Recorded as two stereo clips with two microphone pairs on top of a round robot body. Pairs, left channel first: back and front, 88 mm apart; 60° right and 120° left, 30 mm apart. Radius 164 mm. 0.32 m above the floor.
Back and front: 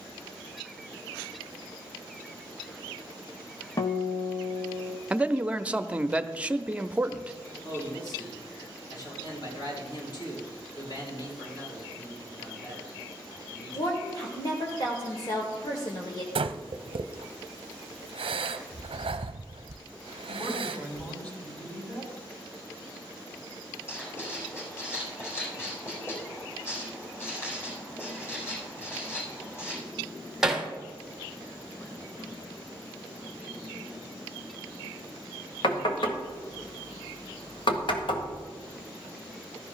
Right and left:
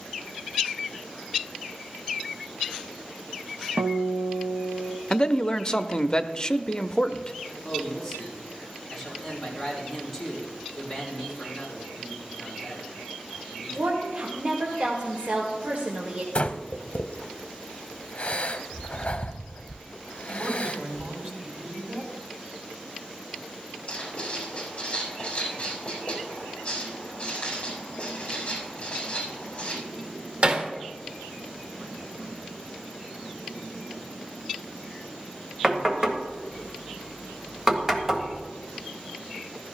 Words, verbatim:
And then he learned something that should be important. Oh, you will see. I shall end by driving him, too, to abandon me for another. Gordon had never felt himself personally at...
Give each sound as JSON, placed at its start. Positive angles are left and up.
{"t": 3.8, "sound": "a guitar", "azimuth_deg": 125, "distance_m": 0.8}
{"t": 5.1, "sound": "a man speaking", "azimuth_deg": -60, "distance_m": 0.9}
{"t": 7.7, "sound": "a man speaking", "azimuth_deg": -150, "distance_m": 5.0}
{"t": 13.7, "sound": "a woman speaking", "azimuth_deg": 145, "distance_m": 2.0}
{"t": 16.4, "sound": "breathing", "azimuth_deg": -15, "distance_m": 0.6}
{"t": 20.3, "sound": "a woman speaking", "azimuth_deg": 110, "distance_m": 4.5}
{"t": 23.9, "sound": "writing", "azimuth_deg": -120, "distance_m": 4.5}
{"t": 30.4, "sound": "hammering", "azimuth_deg": 80, "distance_m": 1.8}
{"t": 35.6, "sound": "knocking", "azimuth_deg": -170, "distance_m": 1.6}